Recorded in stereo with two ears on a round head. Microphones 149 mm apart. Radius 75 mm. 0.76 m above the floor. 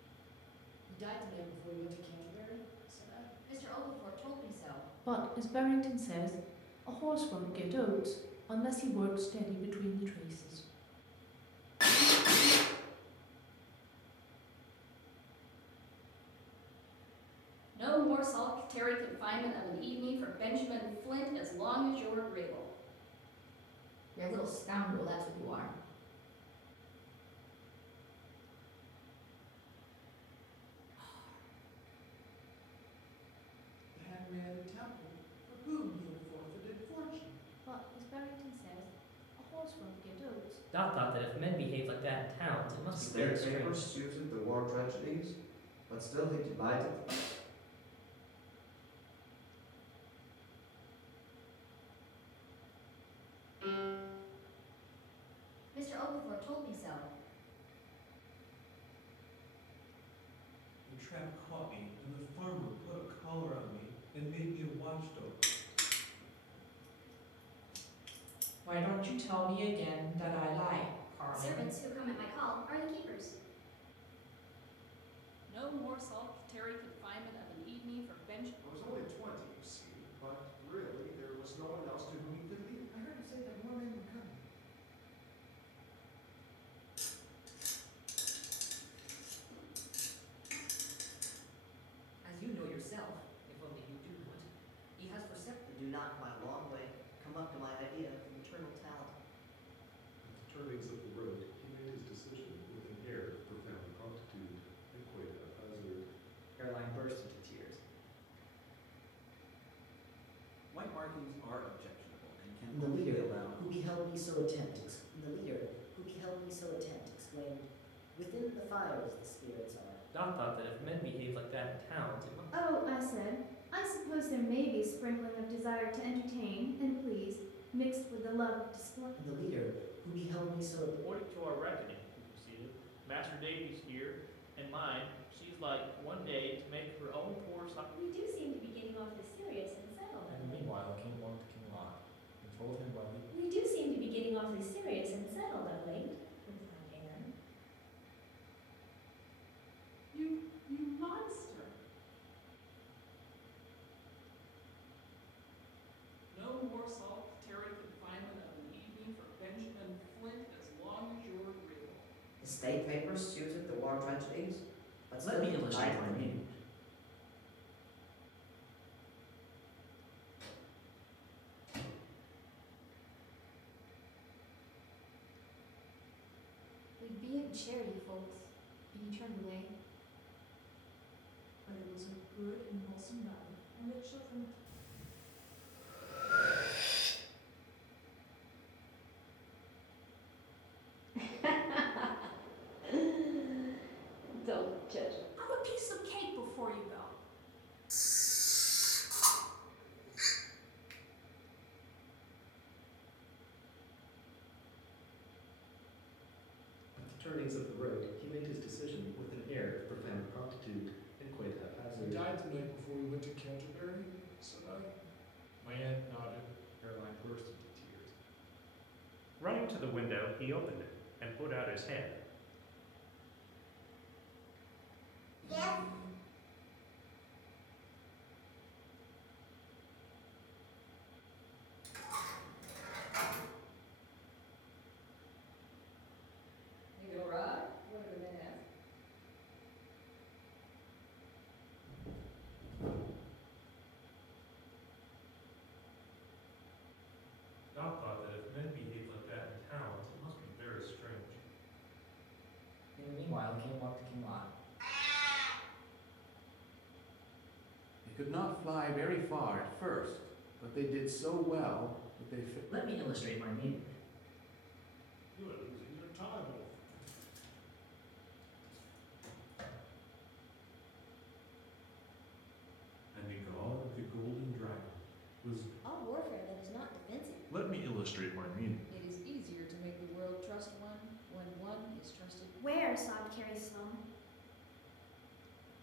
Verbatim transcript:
He died the day before he went to Canterbury, said I. Mister Oglethorpe told me so. But, as Barrington says, a horse won't get oats unless he works steady between the traces. No more solitary confinement of an evening for Benjamin Flint as long as you're agreeable. You're a little scoundrel, that's what you are. The Henrietta Temple, for whom he had forfeited fortune. But, as Barrington says, a horse won't get oats. Dot thought that if men behave like that in towns, it must be very strange. Suited the war tragedies, but still he delighted. Mister Oglethorpe told me so. The trap caught me, and the farmer put a collar on me and made me a watchdog. Why don't you tell me again that I lie, Carmen? Servants who come at my call are the keepers. No more solitary confinement of an evening for Benjamin. I was only twenty, you see, but really there was no one else to whom he could leave. I heard him say that more men were coming. As you know yourself, if only you do know it, he has for scepter do not by a long way come up to my idea of maternal talent. At the turnings of the road, he made his decision with an air of profound promptitude and quite haphazard. Caroline burst into tears. White markings are objectionable and can the leader allowed. who beheld me so attempt, the leader who beheld me so attempt exclaimed, "Within the fires the spirits are." Dot thought that if men behave like that in towns, it must. Oh, I said, I suppose there may be a sprinkling of desire to entertain and please, mixed with the love of display. The leader who beheld me so. According to our reckoning, he proceeded, Master Davy's here, and mine, she's like one day to make her own poor son. We do seem to be getting off the serious and settled. And meanwhile, King walked to King Lot and told him what he. We do seem to be getting awfully serious and settled of late, replied Anne. You, you monster! No more solitary confinement of an evening for Benjamin Flint as long as you're agreeable. The state papers suited the war tragedies, but let me illustrate what I mean. We'd be in charity, folks, and he turned away. But it was a good and wholesome body, and the children. Don't judge it. I'm a piece of cake before you go. At the turnings of the road, he made his decision with an air of profound promptitude and quite haphazard. He died the night before we went to Canterbury, said I. My aunt nodded. Caroline burst into tears. Running to the window, he opened it and put out his hand. Yes. You all right? What do the men ask? Dot thought that if men behave like that in towns, it must be very strange. In the meanwhile, King walked to King Lot. They could not fly very far at first, but they did so well that they fit. Let me illustrate my meaning. You are losing your time. And the god of the golden dragon was all warfare that is not defensive. Let me illustrate my meaning. It is easier to make the world trust one when one is trusted. Where? Sobbed Carrie Sloane.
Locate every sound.
0.9 s a man speaking: 40° right (ahead or behind), 0.6 m; by 3.3 s 45° right (ahead or behind), 2.5 m
3.4 s a woman speaking: 25° left (ahead or behind), 1.2 m
5.0 s a woman speaking: centre (ahead or behind), 0.7 m
11.8 s a drill: 25° left (ahead or behind), 0.6 m
17.8 s a woman speaking: 30° right (ahead or behind), 1.1 m
24.2 s a woman speaking: 20° right (ahead or behind), 1.0 m
31.0 s whispering: 30° right (ahead or behind), 1.1 m
34.0 s a woman speaking: 45° left (ahead or behind), 1.4 m
37.6 s a woman speaking: 5° right (ahead or behind), 0.7 m
40.7 s a man speaking: 40° right (ahead or behind), 0.7 m
42.9 s a man speaking: 40° right (ahead or behind), 1.2 m
47.1 s a snare drum: centre (ahead or behind), 1.4 m
53.6 s a piano: 35° right (ahead or behind), 1.6 m
55.7 s a woman speaking: 5° left (ahead or behind), 1.4 m
60.9 s a man speaking: 35° left (ahead or behind), 1.1 m
65.4 s crushing: 5° left (ahead or behind), 0.7 m
68.7 s a woman speaking: 30° right (ahead or behind), 1.6 m
71.3 s a woman speaking: 70° right (ahead or behind), 1.4 m
75.5 s a woman speaking: 35° right (ahead or behind), 0.5 m
78.6 s a man speaking: 35° right (ahead or behind), 1.3 m
82.9 s a man speaking: 10° right (ahead or behind), 1.6 m
87.0 s tapping: 40° left (ahead or behind), 0.9 m
92.2 s a man speaking: 15° right (ahead or behind), 0.9 m
95.7 s a man speaking: 20° right (ahead or behind), 0.9 m
100.2 s a man speaking: 30° left (ahead or behind), 0.8 m
106.6 s a man speaking: 10° left (ahead or behind), 0.9 m
110.7 s a man speaking: 10° left (ahead or behind), 0.7 m
112.7 s a man speaking: 40° right (ahead or behind), 0.6 m
115.1 s a man speaking: 40° left (ahead or behind), 0.7 m
120.1 s a man speaking: 30° right (ahead or behind), 0.6 m
122.5 s a woman speaking: 20° right (ahead or behind), 0.6 m
129.2 s a man speaking: 35° right (ahead or behind), 1.3 m
131.0 s a man speaking: 25° right (ahead or behind), 0.6 m
137.9 s a woman speaking: 25° right (ahead or behind), 1.8 m
140.3 s a man speaking: 30° right (ahead or behind), 0.6 m
143.3 s a woman speaking: 45° right (ahead or behind), 1.5 m
150.1 s a woman speaking: 5° left (ahead or behind), 0.9 m
156.3 s a woman speaking: 45° right (ahead or behind), 1.3 m
162.4 s a man speaking: 20° left (ahead or behind), 1.2 m
165.2 s a man speaking: 10° left (ahead or behind), 0.8 m
170.4 s a microwave: 15° left (ahead or behind), 1.3 m
177.0 s a woman speaking: 40° right (ahead or behind), 1.3 m
181.7 s a woman speaking: 20° left (ahead or behind), 1.1 m
184.7 s breathing: 45° left (ahead or behind), 0.6 m
191.2 s laughter: 5° right (ahead or behind), 0.5 m
195.4 s a woman speaking: 20° right (ahead or behind), 0.7 m
197.9 s a camera shutter: 5° left (ahead or behind), 0.8 m
200.9 s a finger snap: 70° right (ahead or behind), 0.8 m
207.0 s a man speaking: 30° left (ahead or behind), 0.9 m
212.0 s a man speaking: centre (ahead or behind), 1.0 m
216.8 s a man speaking: 45° right (ahead or behind), 0.5 m
219.4 s a man speaking: 10° right (ahead or behind), 0.6 m
225.4 s a child speaking: 10° left (ahead or behind), 1.0 m
231.8 s a dropped coin: 60° right (ahead or behind), 1.2 m
237.0 s a woman speaking: 25° right (ahead or behind), 0.7 m
241.9 s breathing: 20° right (ahead or behind), 1.1 m
247.7 s a man speaking: 35° right (ahead or behind), 1.7 m
253.0 s a man speaking: 20° right (ahead or behind), 1.1 m
254.8 s a cat meowing: 60° right (ahead or behind), 1.1 m
258.1 s a man speaking: 10° right (ahead or behind), 0.7 m
262.7 s a man speaking: 5° left (ahead or behind), 1.3 m
265.4 s a man speaking: 40° left (ahead or behind), 1.3 m
266.9 s a drawer: 30° left (ahead or behind), 0.8 m
273.1 s a man speaking: 40° right (ahead or behind), 1.9 m
275.8 s a woman speaking: 30° left (ahead or behind), 0.5 m
277.5 s a man speaking: 5° left (ahead or behind), 0.5 m
278.9 s a woman speaking: 30° right (ahead or behind), 0.5 m
282.6 s a woman speaking: 50° left (ahead or behind), 0.6 m